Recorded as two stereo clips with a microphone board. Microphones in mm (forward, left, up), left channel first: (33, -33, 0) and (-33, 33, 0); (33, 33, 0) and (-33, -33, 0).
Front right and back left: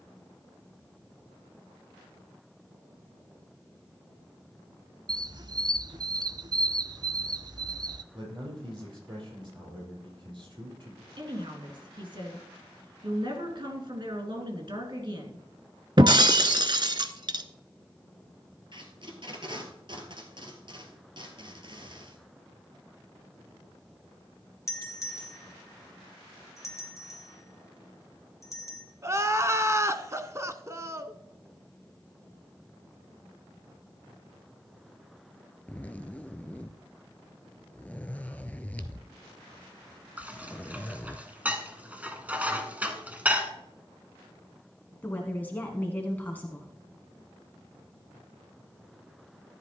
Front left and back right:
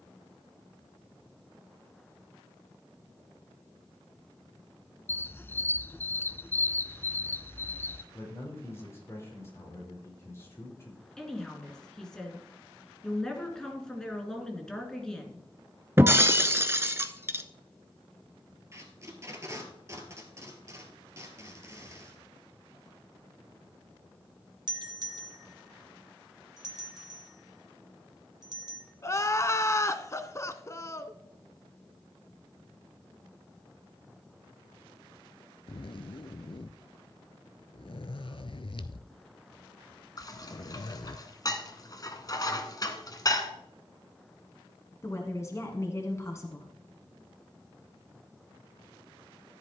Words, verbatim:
But none of these expressions, however, be construed to... Anyhow, miss, he said, you'll never come from there alone in the dark again. The weather as yet made it impossible.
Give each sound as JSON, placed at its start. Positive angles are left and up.
{"t": 5.1, "sound": "a squeak", "azimuth_deg": 105, "distance_m": 0.5}
{"t": 8.1, "sound": "a man speaking", "azimuth_deg": 105, "distance_m": 6.5}
{"t": 11.2, "sound": "a woman speaking", "azimuth_deg": 125, "distance_m": 2.5}
{"t": 16.0, "sound": "breaking glass", "azimuth_deg": 165, "distance_m": 0.7}
{"t": 18.7, "sound": "tape being pulled", "azimuth_deg": 165, "distance_m": 1.9}
{"t": 24.7, "sound": "a doorbell", "azimuth_deg": -100, "distance_m": 3.5}
{"t": 29.0, "sound": "crying", "azimuth_deg": 90, "distance_m": 0.6}
{"t": 35.7, "sound": "a zipper", "azimuth_deg": 30, "distance_m": 0.7}
{"t": 40.2, "sound": "dishes clattering", "azimuth_deg": 65, "distance_m": 1.2}
{"t": 45.0, "sound": "a woman speaking", "azimuth_deg": 15, "distance_m": 1.7}